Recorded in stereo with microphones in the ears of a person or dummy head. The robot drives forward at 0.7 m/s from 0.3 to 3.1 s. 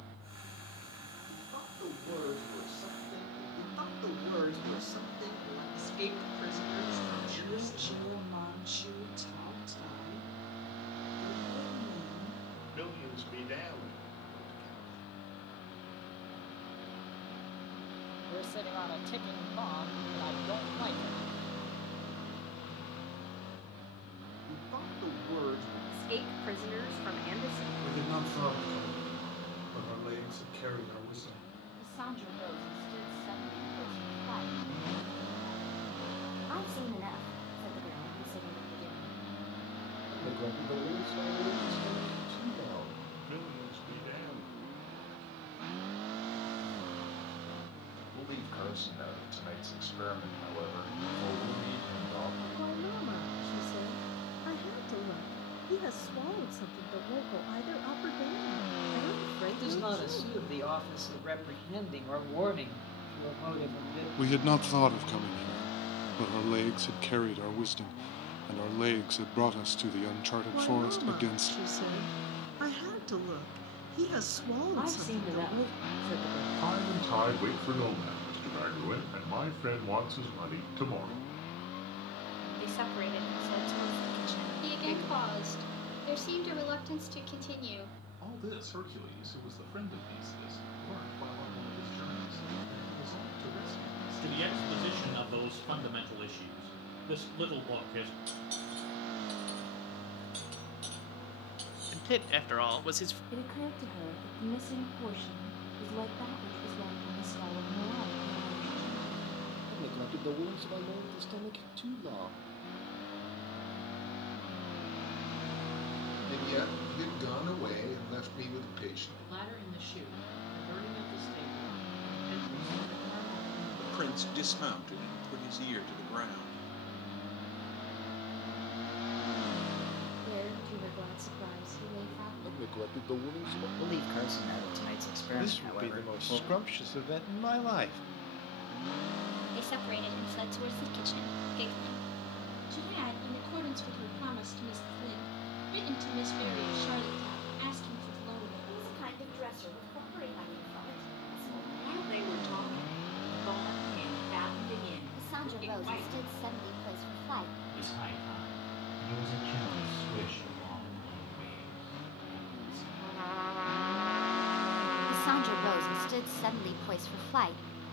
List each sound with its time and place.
1.3 s a man speaking: 50° right (ahead or behind), 2 m; by 3.5 s 30° right (ahead or behind), 3 m
3.6 s a man speaking: 70° right (ahead or behind), 1.8 m
5.7 s a woman speaking: 15° right (ahead or behind), 5.5 m
7.3 s a woman speaking: 55° right (ahead or behind), 1.9 m
12.7 s a man speaking: 10° left (ahead or behind), 5 m
18.3 s a man speaking: 20° left (ahead or behind), 0.6 m
24.5 s a man speaking: 65° right (ahead or behind), 0.6 m
25.9 s a woman speaking: 10° right (ahead or behind), 1.1 m
27.8 s a man speaking: 30° right (ahead or behind), 3.5 m
31.8 s a woman speaking: 5° left (ahead or behind), 3 m
36.5 s a woman speaking: 15° right (ahead or behind), 2.5 m
40.1 s a man speaking: 20° right (ahead or behind), 4.5 m
43.3 s a man speaking: 40° right (ahead or behind), 1.4 m
48.1 s a man speaking: 20° left (ahead or behind), 3 m
52.6 s a woman speaking: 80° left, 0.8 m
59.5 s a man speaking: centre (ahead or behind), 3 m
64.2 s a man speaking: 40° left (ahead or behind), 0.6 m
70.5 s a woman speaking: 75° right (ahead or behind), 0.7 m
74.8 s a woman speaking: 10° right (ahead or behind), 2.5 m
76.6 s a man speaking: 20° right (ahead or behind), 1.9 m
82.6 s a woman speaking: 65° left (ahead or behind), 1.5 m
84.6 s a woman speaking: 30° left (ahead or behind), 2.5 m
88.2 s a man speaking: 20° right (ahead or behind), 2.5 m
94.2 s a man speaking: 50° right (ahead or behind), 0.9 m
98.3 s cutlery clinking: 35° right (ahead or behind), 3 m
101.9 s a man speaking: 65° left (ahead or behind), 0.8 m
103.3 s a woman speaking: 15° left (ahead or behind), 2 m
109.7 s a man speaking: 30° right (ahead or behind), 0.8 m
116.3 s a man speaking: 25° left (ahead or behind), 4 m
119.2 s a woman speaking: 20° right (ahead or behind), 4 m
123.8 s a man speaking: 25° left (ahead or behind), 1.9 m
130.2 s a woman speaking: 25° right (ahead or behind), 2.5 m
132.4 s a man speaking: 20° left (ahead or behind), 0.6 m
133.8 s a man speaking: 50° left (ahead or behind), 1.2 m
135.4 s a man speaking: 45° left (ahead or behind), 1.0 m
139.5 s a woman speaking: 30° left (ahead or behind), 1.8 m
142.7 s a woman speaking: 25° right (ahead or behind), 2.5 m
148.7 s a woman speaking: 10° left (ahead or behind), 4 m
151.8 s a woman speaking: 5° right (ahead or behind), 5 m
155.2 s a woman speaking: 20° right (ahead or behind), 1.0 m
157.7 s a man speaking: 10° left (ahead or behind), 5.5 m
163.0 s a trumpet: 5° right (ahead or behind), 0.5 m
165.1 s a woman speaking: 65° left (ahead or behind), 0.7 m